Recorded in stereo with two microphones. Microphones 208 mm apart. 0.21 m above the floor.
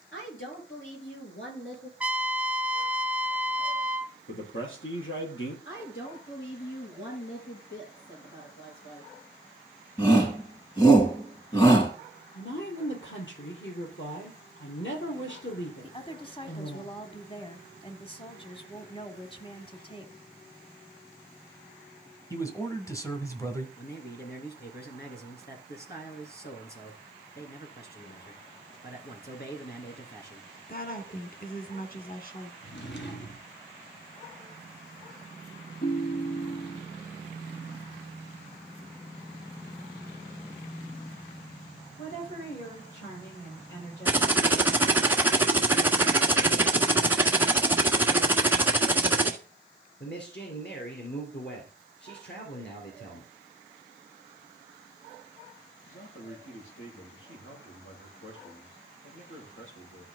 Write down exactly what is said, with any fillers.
I don't believe you one little... With the prestige I've gained... I don't believe you one little bit, said the butterfly's wife. When I am in the country, he replied, I never wish to leave it. The other disciples will all be there, and the soldiers won't know which man to take. He was ordered to serve his brother. When they read in their newspapers and magazines that the style is so-and-so, they never question the matter, but at once obey the mandate of fashion. That, I think, is as much as I shall. Whatever your charming and energetic... The Miss Jenny married and moved away. She's traveling now, they tell me. It's not the repeated statement. She helped him by her questions. I think they're impressed with her.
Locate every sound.
0.1 s a woman speaking: 70° left (ahead or behind), 5 m; by 1.9 s 65° left (ahead or behind), 3.5 m
2.0 s a trumpet: 5° right (ahead or behind), 0.9 m
4.3 s a man speaking: 75° left (ahead or behind), 4.5 m
5.7 s a woman speaking: 75° left (ahead or behind), 5.5 m
10.0 s a shout: 25° left (ahead or behind), 4.5 m
12.3 s a woman speaking: 65° left (ahead or behind), 4.5 m
15.8 s a woman speaking: 25° left (ahead or behind), 1.2 m
22.3 s a man speaking: 15° left (ahead or behind), 1.4 m
23.8 s a man speaking: 50° left (ahead or behind), 3 m
30.7 s a woman speaking: 45° left (ahead or behind), 1.7 m
32.6 s a drawer: 65° left (ahead or behind), 2 m
35.8 s a ringtone: 45° left (ahead or behind), 0.7 m
42.0 s a woman speaking: 65° left (ahead or behind), 7.5 m
44.0 s typing on a keyboard: 10° right (ahead or behind), 1.8 m
50.0 s a man speaking: 60° left (ahead or behind), 3.5 m
55.9 s a man speaking: 80° left, 5.5 m